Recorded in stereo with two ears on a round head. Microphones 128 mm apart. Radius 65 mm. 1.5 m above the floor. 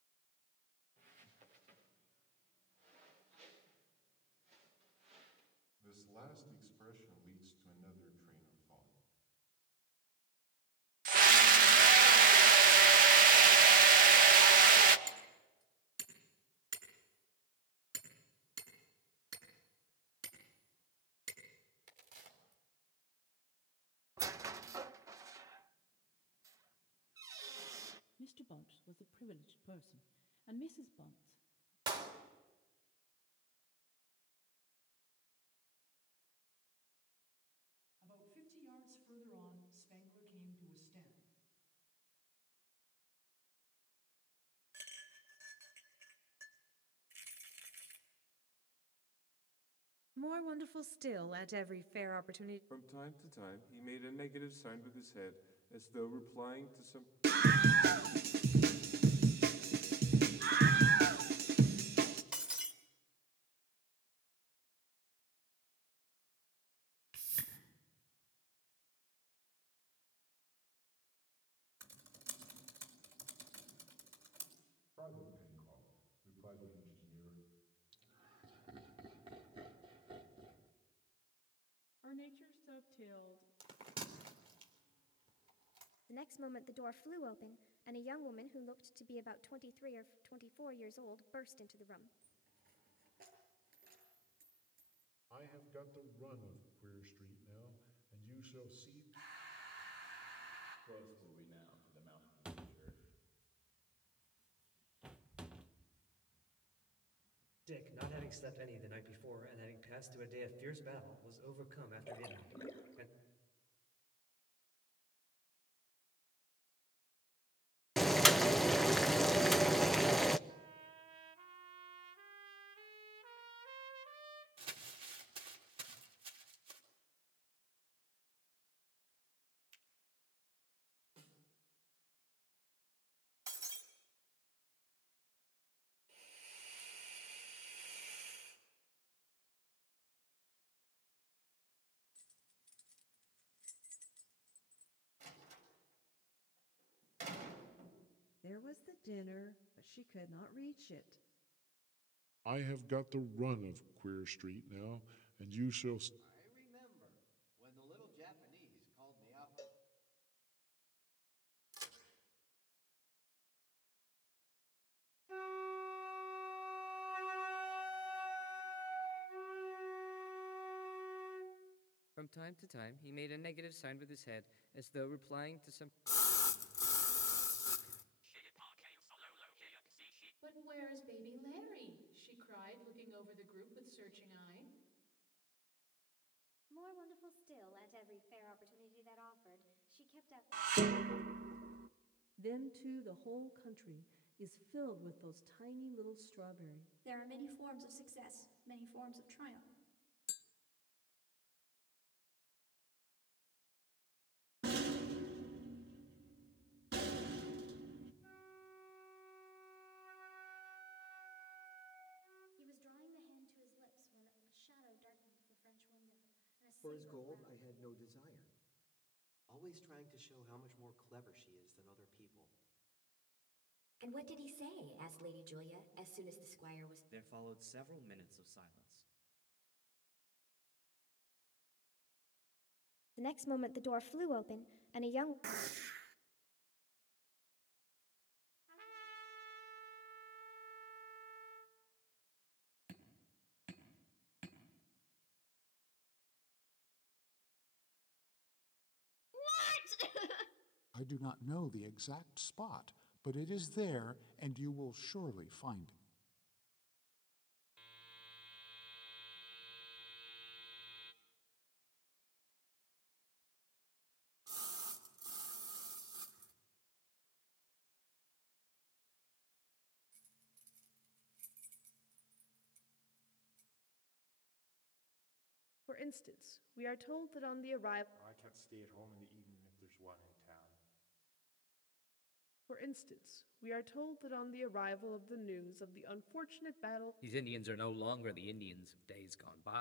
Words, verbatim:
This last expression leads to another train of thought. Mister Bunce was a privileged person, and Missus Bunce About fifty yards further on, Spangler came to a stand. More wonderful still at every fair opportunity. From time to time, he made a negative sign with his head, as though replying to some... Private Pencroft, replied the engineer. Our natures dovetailed. The next moment the door flew open, and a young woman who looked to be about twenty-three or twenty-four years old burst into the room. I have got the run of Queer Street now, and you shall see... Close will we now to the mouth of the church. Dick, not having slept any the night before and having passed through a day of fierce battle, was overcome after midnight. And there was the dinner, but she could not reach it. I have got the run of Queer Street now, and you shall... I remember when the little Japanese called me up. From time to time, he made a negative sign with his head, as though replying to some... But where is baby Larry? She cried, looking over the group with searching eye. More wonderful still, at every fair opportunity that offered, she kept up. Then, too, the whole country is filled with those tiny little strawberries. There are many forms of success, many forms of triumph. He was drawing the hand to his lips when a shadow darkened the French window. And a For his gold, I had no desire. Always trying to show how much more clever she is than other people. And what did he say? Asked Lady Julia, as soon as the squire was... There followed several minutes of silence. The next moment the door flew open, and a young... I do not know the exact spot, but it is there, and you will surely find it. For instance, we are told that on the arrival... I can't stay at home in the evening if there's one in town. For instance, we are told that on the arrival of the news of the unfortunate battle... These Indians are no longer the Indians of days gone by.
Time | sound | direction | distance
1.0 | footsteps | 55° right (ahead or behind) | 8.5 m
5.8 | a man speaking | 30° right (ahead or behind) | 8.5 m
11.1 | a scream | 65° right (ahead or behind) | 2.5 m
15.1 | hammering | 25° right (ahead or behind) | 7.5 m
21.9 | a crack | 65° right (ahead or behind) | 5 m
24.2 | a squeak | 20° right (ahead or behind) | 0.6 m
28.2 | a woman speaking | 45° left (ahead or behind) | 0.8 m
31.9 | a clap | 30° right (ahead or behind) | 5 m
38.0 | a woman speaking | 50° right (ahead or behind) | 10 m
44.7 | a clink | 20° right (ahead or behind) | 3.5 m
47.1 | keys jangling | 20° right (ahead or behind) | 4 m
50.2 | a woman speaking | 75° right (ahead or behind) | 0.8 m
52.7 | a man speaking | 20° left (ahead or behind) | 2.0 m
57.2 | a scream | 80° right | 0.8 m
62.3 | breaking glass | 5° right (ahead or behind) | 2 m
67.1 | a whoosh | 75° right (ahead or behind) | 3.5 m
71.8 | typing on a keyboard | 20° right (ahead or behind) | 4.5 m
75.0 | a man speaking | 25° right (ahead or behind) | 8 m
77.9 | laughter | 40° right (ahead or behind) | 3.5 m
82.0 | a woman speaking | 80° left | 1.6 m
83.6 | a bell | 40° right (ahead or behind) | 3.5 m
86.1 | a woman speaking | 70° left (ahead or behind) | 0.8 m
92.2 | a dropped coin | 75° right (ahead or behind) | 8.5 m
95.3 | a man speaking | 15° right (ahead or behind) | 4 m
99.1 | breathing | 85° right | 9.5 m
100.9 | a man speaking | 40° right (ahead or behind) | 5.5 m
102.5 | a cupboard door | 5° right (ahead or behind) | 0.8 m
107.7 | a man speaking | 70° right (ahead or behind) | 4.5 m
112.1 | a splash | 15° left (ahead or behind) | 2.5 m
118.0 | boiling | centre (ahead or behind) | 0.7 m
120.5 | a trumpet | 40° right (ahead or behind) | 1.5 m
124.6 | crumpling | 45° right (ahead or behind) | 4.5 m
129.7 | a finger snap | 50° right (ahead or behind) | 3 m
131.2 | a snare drum | 45° right (ahead or behind) | 5 m
133.5 | breaking glass | 25° right (ahead or behind) | 5 m
136.1 | a hiss | 55° right (ahead or behind) | 4.5 m
142.2 | keys jangling | 5° left (ahead or behind) | 1.4 m
145.2 | a door slam | 55° right (ahead or behind) | 7.5 m
148.4 | a woman speaking | 80° left | 0.7 m
152.4 | a man speaking | 55° right (ahead or behind) | 0.7 m
156.2 | a man speaking | 35° right (ahead or behind) | 5 m
159.6 | a cowbell | 20° left (ahead or behind) | 1.0 m
161.7 | a crack | 25° right (ahead or behind) | 4 m
165.3 | a flute | 10° right (ahead or behind) | 4 m
172.2 | a man speaking | 70° left (ahead or behind) | 0.5 m
176.1 | a splash | 25° left (ahead or behind) | 1.2 m
178.2 | whispering | 5° right (ahead or behind) | 0.9 m
180.4 | a woman speaking | 70° right (ahead or behind) | 6.5 m
186.7 | a woman speaking | 10° right (ahead or behind) | 4 m
190.5 | dishes clattering | 60° right (ahead or behind) | 0.9 m
192.4 | a woman speaking | 65° right (ahead or behind) | 1.0 m
197.1 | a woman speaking | 80° right | 4.5 m
200.3 | tapping | 75° left (ahead or behind) | 0.9 m
204.6 | a rattle | 80° right | 2 m
208.2 | a flute | 5° right (ahead or behind) | 2 m
212.6 | a woman speaking | 85° right | 4 m
216.8 | a man speaking | 25° left (ahead or behind) | 2 m
219.5 | a man speaking | 5° right (ahead or behind) | 3.5 m
224.0 | a woman speaking | 75° right (ahead or behind) | 4.5 m
227.1 | a man speaking | 75° right (ahead or behind) | 1.6 m
233.2 | a woman speaking | 45° left (ahead or behind) | 0.7 m
235.4 | a gunshot | 80° right | 0.6 m
238.7 | a trumpet | 80° right | 3.5 m
242.9 | hammering | 65° right (ahead or behind) | 3.5 m
249.3 | laughter | 50° left (ahead or behind) | 0.5 m
250.9 | a woman speaking | 35° left (ahead or behind) | 0.5 m
257.8 | a buzzer | 5° right (ahead or behind) | 1.6 m
264.5 | a splash | 30° right (ahead or behind) | 3 m
270.1 | keys jangling | 65° right (ahead or behind) | 6 m
275.9 | a woman speaking | 55° left (ahead or behind) | 0.6 m
278.1 | a man speaking | 45° right (ahead or behind) | 3.5 m
282.7 | a woman speaking | 60° left (ahead or behind) | 0.7 m
287.2 | a man speaking | 75° left (ahead or behind) | 0.7 m